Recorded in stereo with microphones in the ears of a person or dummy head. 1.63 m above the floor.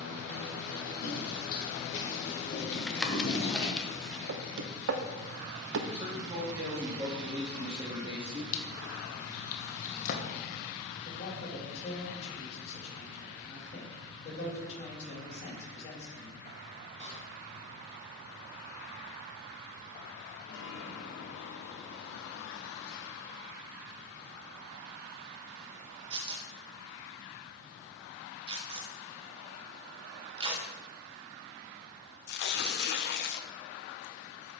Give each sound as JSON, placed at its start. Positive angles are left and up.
{"t": 1.0, "sound": "footsteps", "side_deg": 55, "distance_m": 4.5}
{"t": 2.7, "sound": "tapping", "side_deg": 5, "distance_m": 0.9}
{"t": 4.3, "sound": "knocking", "side_deg": -65, "distance_m": 0.7}
{"t": 5.9, "sound": "a man speaking", "side_deg": -30, "distance_m": 1.1}
{"t": 8.5, "sound": "crushing", "side_deg": 45, "distance_m": 1.2}
{"t": 11.0, "sound": "a man speaking", "side_deg": 40, "distance_m": 3.0}
{"t": 17.0, "sound": "a snare drum", "side_deg": -40, "distance_m": 2.5}
{"t": 20.5, "sound": "a chime", "side_deg": 65, "distance_m": 1.4}
{"t": 26.1, "sound": "tearing paper", "side_deg": -30, "distance_m": 0.9}
{"t": 32.3, "sound": "tearing paper", "side_deg": 55, "distance_m": 0.5}